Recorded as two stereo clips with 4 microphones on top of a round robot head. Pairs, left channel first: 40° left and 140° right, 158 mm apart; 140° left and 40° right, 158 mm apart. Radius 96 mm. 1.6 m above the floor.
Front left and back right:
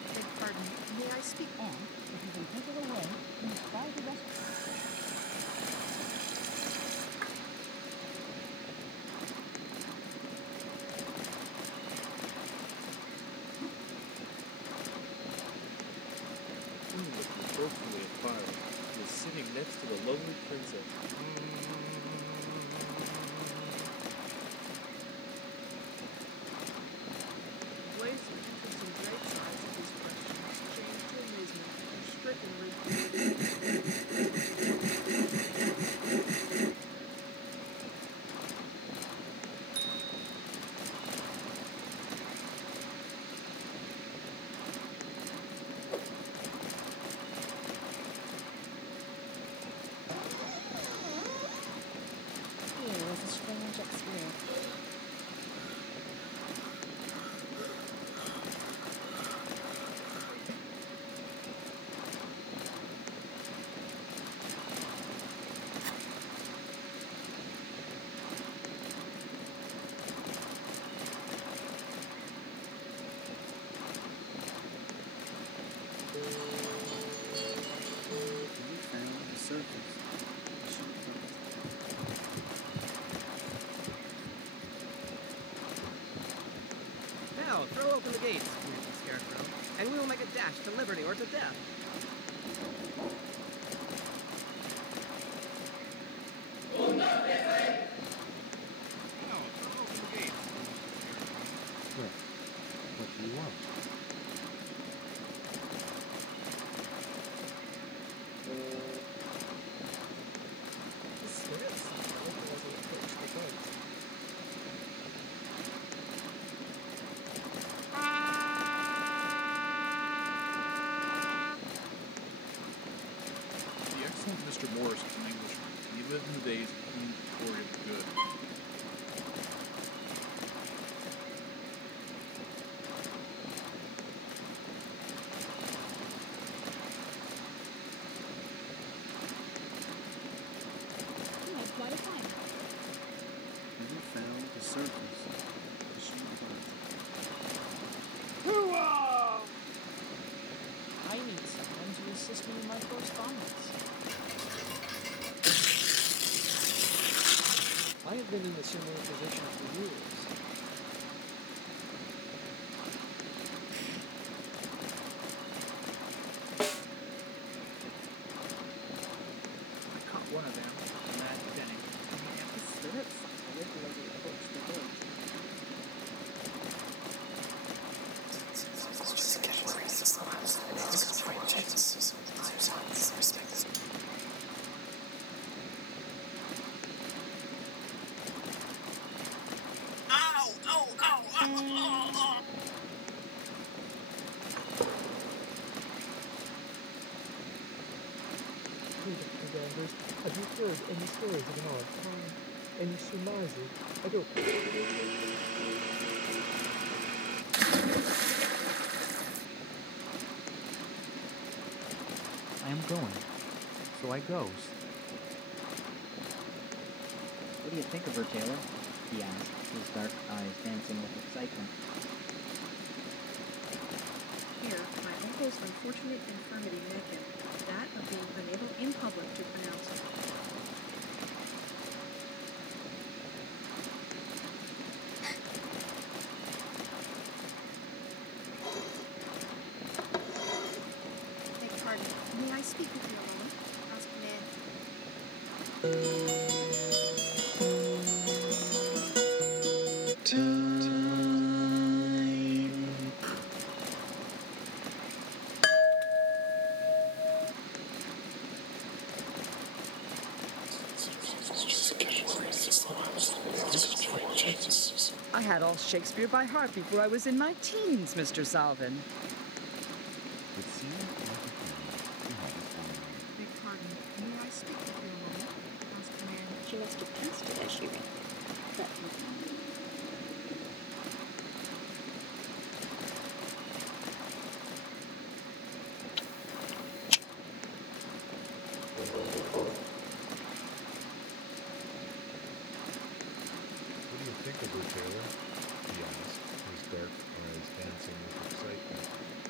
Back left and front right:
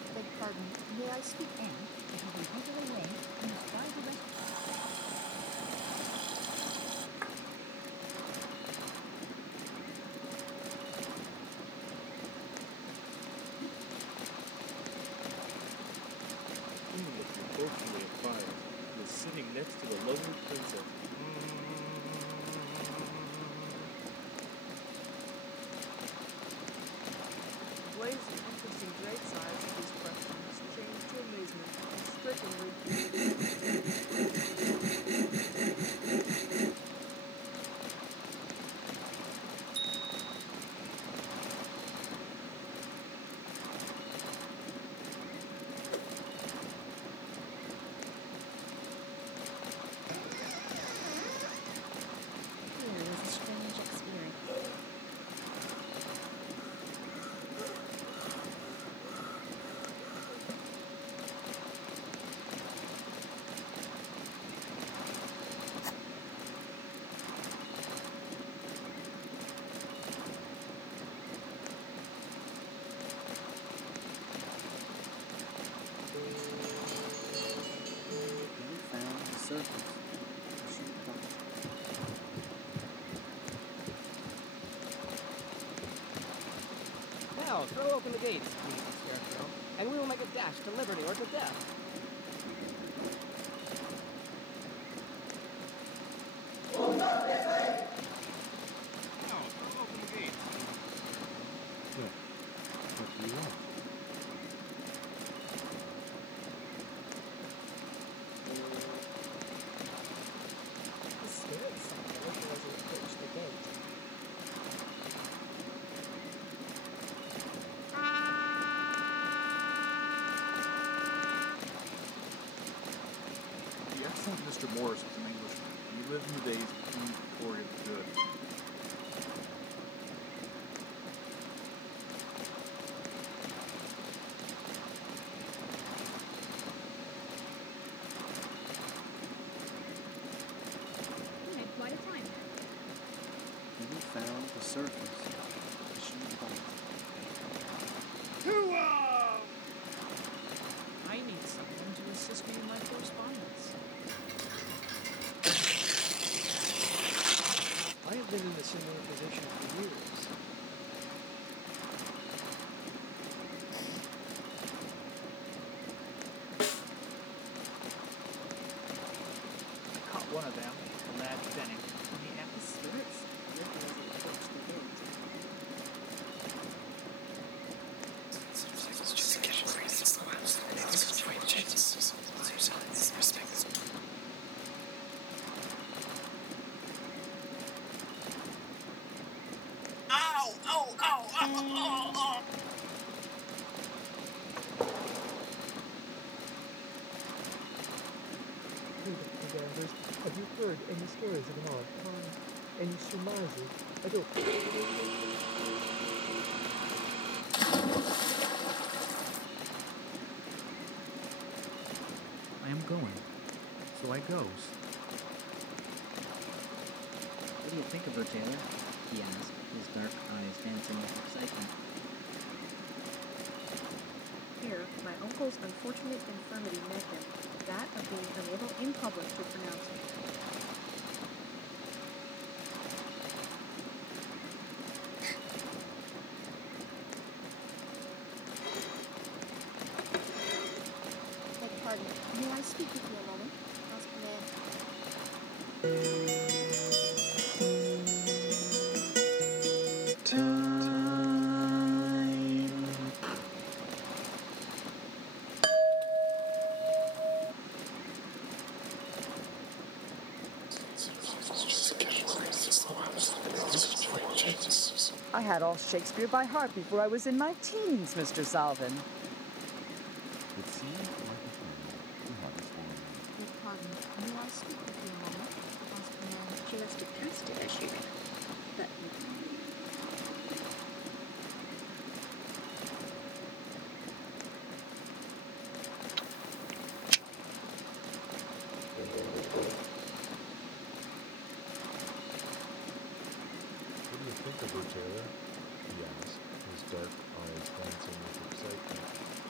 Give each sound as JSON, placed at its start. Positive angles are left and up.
{"t": 0.1, "sound": "a woman speaking", "azimuth_deg": 25}
{"t": 1.6, "sound": "a woman speaking", "azimuth_deg": -80}
{"t": 4.3, "sound": "a running tap", "azimuth_deg": -105}
{"t": 7.2, "sound": "a clap", "azimuth_deg": -120}
{"t": 13.6, "sound": "a whoosh", "azimuth_deg": 125}
{"t": 16.8, "sound": "a man speaking", "azimuth_deg": 0}
{"t": 21.2, "sound": "singing", "azimuth_deg": -175}
{"t": 27.8, "sound": "a woman speaking", "azimuth_deg": -150}
{"t": 32.9, "sound": "sawing", "azimuth_deg": -90}
{"t": 39.8, "sound": "a bicycle bell", "azimuth_deg": -105}
{"t": 45.9, "sound": "a whoosh", "azimuth_deg": 120}
{"t": 50.1, "sound": "a squeak", "azimuth_deg": -80}
{"t": 52.8, "sound": "a woman speaking", "azimuth_deg": -25}
{"t": 54.4, "sound": "breathing", "azimuth_deg": -145}
{"t": 60.5, "sound": "a snare drum", "azimuth_deg": -150}
{"t": 65.8, "sound": "a whoosh", "azimuth_deg": -150}
{"t": 76.1, "sound": "a guitar", "azimuth_deg": -75}
{"t": 78.6, "sound": "a man speaking", "azimuth_deg": -115}
{"t": 81.6, "sound": "running footsteps", "azimuth_deg": 170}
{"t": 87.3, "sound": "a man speaking", "azimuth_deg": -160}
{"t": 92.4, "sound": "knocking", "azimuth_deg": -60}
{"t": 96.7, "sound": "a shout", "azimuth_deg": 70}
{"t": 99.2, "sound": "a man speaking", "azimuth_deg": -175}
{"t": 102.0, "sound": "a man speaking", "azimuth_deg": 95}
{"t": 108.5, "sound": "a piano", "azimuth_deg": 135}
{"t": 111.2, "sound": "a woman speaking", "azimuth_deg": -165}
{"t": 117.9, "sound": "a trumpet", "azimuth_deg": 140}
{"t": 123.9, "sound": "a man speaking", "azimuth_deg": 70}
{"t": 128.2, "sound": "a violin", "azimuth_deg": 140}
{"t": 141.5, "sound": "a woman speaking", "azimuth_deg": 160}
{"t": 143.8, "sound": "a man speaking", "azimuth_deg": -135}
{"t": 148.4, "sound": "a shout", "azimuth_deg": -80}
{"t": 151.0, "sound": "a woman speaking", "azimuth_deg": -25}
{"t": 154.1, "sound": "ticking", "azimuth_deg": -50}
{"t": 155.4, "sound": "tearing paper", "azimuth_deg": 45}
{"t": 158.0, "sound": "a man speaking", "azimuth_deg": -85}
{"t": 163.7, "sound": "an explosion", "azimuth_deg": -150}
{"t": 166.6, "sound": "a snare drum", "azimuth_deg": 130}
{"t": 169.9, "sound": "a man speaking", "azimuth_deg": -140}
{"t": 172.6, "sound": "a woman speaking", "azimuth_deg": 120}
{"t": 178.3, "sound": "whispering", "azimuth_deg": -65}
{"t": 183.7, "sound": "frying", "azimuth_deg": 155}
{"t": 190.1, "sound": "a shout", "azimuth_deg": 50}
{"t": 191.4, "sound": "a guitar", "azimuth_deg": 180}
{"t": 194.6, "sound": "a gunshot", "azimuth_deg": -135}
{"t": 199.0, "sound": "a woman speaking", "azimuth_deg": -90}
{"t": 204.4, "sound": "a blender", "azimuth_deg": -95}
{"t": 207.5, "sound": "a splash", "azimuth_deg": -160}
{"t": 212.6, "sound": "a man speaking", "azimuth_deg": -45}
{"t": 217.6, "sound": "a man speaking", "azimuth_deg": -40}
{"t": 224.6, "sound": "a woman speaking", "azimuth_deg": 65}
{"t": 235.2, "sound": "a gasp", "azimuth_deg": -50}
{"t": 238.6, "sound": "dishes clattering", "azimuth_deg": 110}
{"t": 241.6, "sound": "a woman speaking", "azimuth_deg": 25}
{"t": 245.8, "sound": "a guitar", "azimuth_deg": -80}
{"t": 250.2, "sound": "singing", "azimuth_deg": -115}
{"t": 253.2, "sound": "a pop", "azimuth_deg": -125}
{"t": 255.6, "sound": "a chime", "azimuth_deg": 20}
{"t": 260.7, "sound": "whispering", "azimuth_deg": -95}
{"t": 265.3, "sound": "a woman speaking", "azimuth_deg": -115}
{"t": 270.6, "sound": "a man speaking", "azimuth_deg": -90}
{"t": 273.4, "sound": "a woman speaking", "azimuth_deg": -155}
{"t": 276.7, "sound": "a woman speaking", "azimuth_deg": 175}
{"t": 279.2, "sound": "a splash", "azimuth_deg": -10}
{"t": 286.2, "sound": "ticking", "azimuth_deg": -15}
{"t": 288.9, "sound": "knocking", "azimuth_deg": 105}
{"t": 294.1, "sound": "a man speaking", "azimuth_deg": -105}